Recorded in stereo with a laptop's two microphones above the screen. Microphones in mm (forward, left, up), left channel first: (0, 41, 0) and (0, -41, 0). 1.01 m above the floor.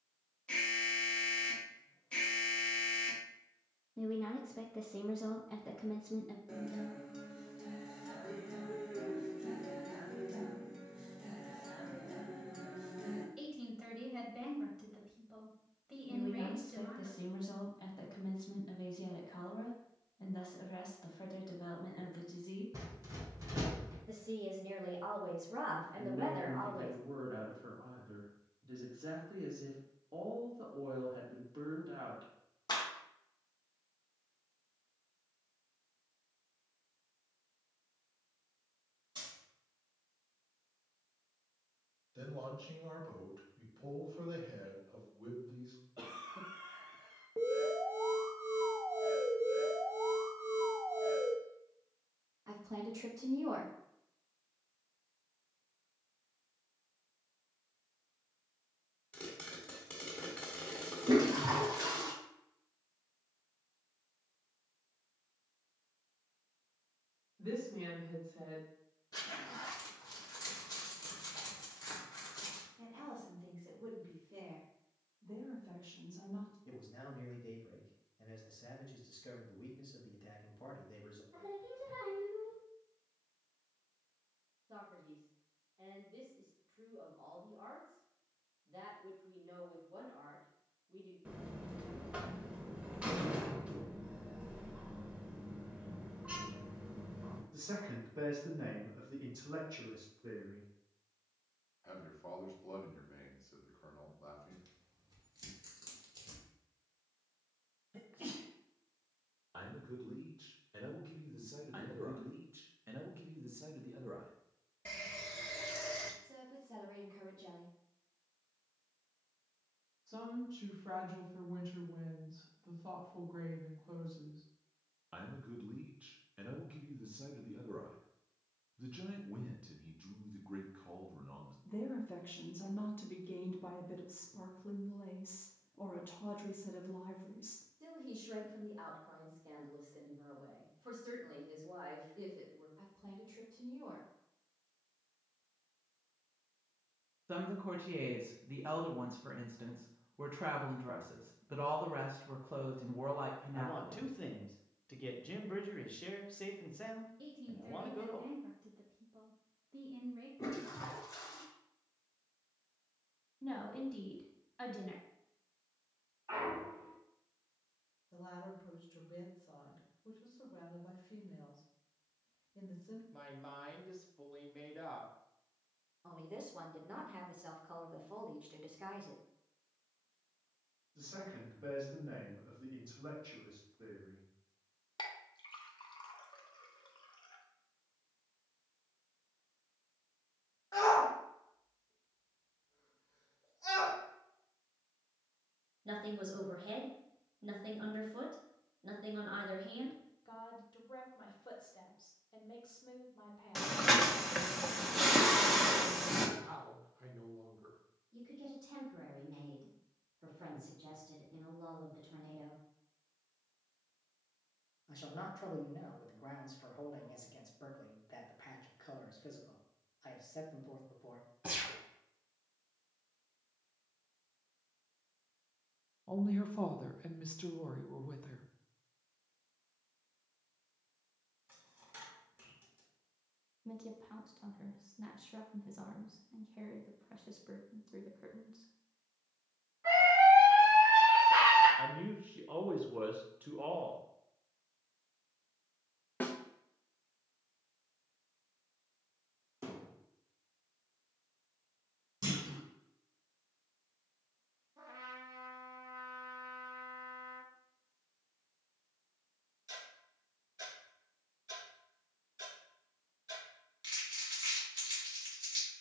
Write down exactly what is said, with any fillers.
May we not expect the same result at the commencement of eighteen thirty had bankrupted the people. The May we not expect the same result at the commencement of Asiatic cholera, and thus arrest the further development of the disease? The sea is nearly always rough, and, and the weather always... nobody can get a word out of her either. It is exactly as if all the oil had been burned out. Then launching our boat, we pull for the head of Whibley's I've planned a trip to New York. This man had said, Aunt Allison thinks it wouldn't be fair. Their affections are not. It was now nearly daybreak, and as the savages discovered the weakness of the attacking party, they resolved. Socrates, and this is true of all the arts? That which we know with one art, we do. The second bears the name of the intellectualist theory. Have your father's blood in your veins, said the colonel, laughing. I am a good leech, and I will give you the sight of the other eye. I am a good leech, and I will give you the sight of the other eye. Served with celery and currant jelly. Some too fragile for winter winds, the thoughtful grave encloses. I am a good leech, and I will give you the sight of the other eye. The giant went, and he drew the great cauldron on the... Their affections are not to be gained by a bit of sparkling lace, or a tawdry set of liveries. Still he shrank from the outcry and scandal of sending her away. For certainly his wife, if it were... I've planned a trip to New York. Some of the courtiers, the elder ones for instance, were traveling dresses, but all the rest were clothed in warlike panoply. I want two things. To get Jim Bridger his share safe and sound, and I want to go to... bankrupted the people. The enraged... No, indeed. A dinner. The latter approached her bedside, which was surrounded by females. In the center... My mind is fully made up. Only this one did not have the self-color of the foliage to disguise it. The second bears the name of the intellectualist theory. Nothing was overhead, nothing underfoot, nothing on either hand. God, direct my footsteps and make smooth my path. How, I know longer. You could get a temporary maid, her friend suggested in a lull of the tornado. I shall not trouble you now with the grounds for holding as against Berkeley that the patch of color is physical. I have set them forth before. Only her father and Mister Lorry were with her. Mitya pounced on her, snatched her up in his arms, and carried the precious burden through the curtains. I knew she always was to all.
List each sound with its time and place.
0.5 s an alarm: 15° left (ahead or behind), 0.9 m
4.0 s a woman speaking: 10° left (ahead or behind), 0.8 m
6.5 s a guitar: 10° right (ahead or behind), 0.6 m
13.4 s a woman speaking: 10° right (ahead or behind), 0.9 m
16.1 s a woman speaking: 60° left (ahead or behind), 1.2 m
22.7 s a rattle: 55° right (ahead or behind), 1.7 m
24.1 s a woman speaking: 50° right (ahead or behind), 1.1 m
25.9 s a woman speaking: 65° right (ahead or behind), 1.3 m
32.7 s a clap: 65° left (ahead or behind), 1.0 m
39.1 s a dropped coin: 75° right (ahead or behind), 2 m
42.1 s a man speaking: 75° right (ahead or behind), 1.9 m
46.0 s a cough: 55° right (ahead or behind), 0.7 m
47.4 s an alarm: 30° right (ahead or behind), 0.7 m
52.5 s a woman speaking: 45° right (ahead or behind), 1.0 m
59.1 s a pop: 15° left (ahead or behind), 1.4 m
61.1 s a toilet flushing: 65° right (ahead or behind), 1.3 m
67.4 s a woman speaking: 75° right (ahead or behind), 1.8 m
69.1 s a zipper: 50° left (ahead or behind), 1.1 m
72.8 s a woman speaking: 60° right (ahead or behind), 2.0 m
75.2 s a woman speaking: 70° right (ahead or behind), 1.8 m
76.7 s a man speaking: 70° left (ahead or behind), 1.3 m
81.3 s singing: 55° right (ahead or behind), 1.5 m
84.7 s a man speaking: 65° right (ahead or behind), 1.5 m
91.2 s a buzzer: 15° right (ahead or behind), 0.9 m
97.5 s a man speaking: 70° right (ahead or behind), 2.5 m
101.8 s a man speaking: 40° left (ahead or behind), 1.0 m
104.5 s tearing paper: 60° right (ahead or behind), 0.9 m
107.9 s a sneeze: 25° right (ahead or behind), 1.1 m
109.5 s a man speaking: 85° right, 2 m
111.7 s a man speaking: 30° right (ahead or behind), 0.9 m
114.8 s a running tap: 25° left (ahead or behind), 1.1 m
116.2 s a woman speaking: 60° right (ahead or behind), 1.9 m
120.1 s a woman speaking: 65° right (ahead or behind), 1.7 m
125.1 s a man speaking: 15° right (ahead or behind), 0.5 m
131.7 s a woman speaking: 25° left (ahead or behind), 0.7 m
137.8 s a woman speaking: 60° right (ahead or behind), 1.7 m
142.8 s a woman speaking: 80° right, 2.5 m
147.3 s a woman speaking: 30° right (ahead or behind), 0.7 m
153.5 s a man speaking: 15° left (ahead or behind), 0.6 m
157.2 s a woman speaking: 65° right (ahead or behind), 0.7 m
160.4 s a toilet flushing: 45° left (ahead or behind), 1.1 m
163.4 s a woman speaking: 10° left (ahead or behind), 1.3 m
166.3 s a clunk: 55° right (ahead or behind), 1.6 m
168.1 s a woman speaking: 75° left (ahead or behind), 1.1 m
173.1 s a woman speaking: 5° left (ahead or behind), 0.5 m
176.0 s a woman speaking: 15° right (ahead or behind), 0.7 m
180.9 s a man speaking: 75° right (ahead or behind), 2 m
185.0 s a clink: 75° left (ahead or behind), 0.5 m
190.7 s a shout: 45° left (ahead or behind), 0.9 m
195.8 s a woman speaking: 75° right (ahead or behind), 1.0 m
200.2 s a woman speaking: 70° left (ahead or behind), 1.0 m
203.6 s breathing: centre (ahead or behind), 0.8 m
206.4 s a man speaking: 35° right (ahead or behind), 0.7 m
208.1 s a woman speaking: 75° right (ahead or behind), 2 m
214.9 s a man speaking: 55° left (ahead or behind), 1.0 m
221.4 s a gunshot: 20° right (ahead or behind), 0.9 m
226.1 s a woman speaking: 15° left (ahead or behind), 0.5 m
231.5 s a dropped coin: 25° right (ahead or behind), 0.7 m
233.7 s a woman speaking: 10° right (ahead or behind), 0.7 m
239.8 s a scream: 50° right (ahead or behind), 2.0 m
241.8 s a man speaking: 20° right (ahead or behind), 0.6 m
246.2 s a snare drum: 20° left (ahead or behind), 0.6 m
249.6 s a thud: 35° right (ahead or behind), 0.8 m
252.2 s a clunk: 55° right (ahead or behind), 1.6 m
254.8 s a trumpet: 50° right (ahead or behind), 0.5 m
259.7 s ticking: 55° right (ahead or behind), 2 m
263.8 s crumpling: 70° right (ahead or behind), 2 m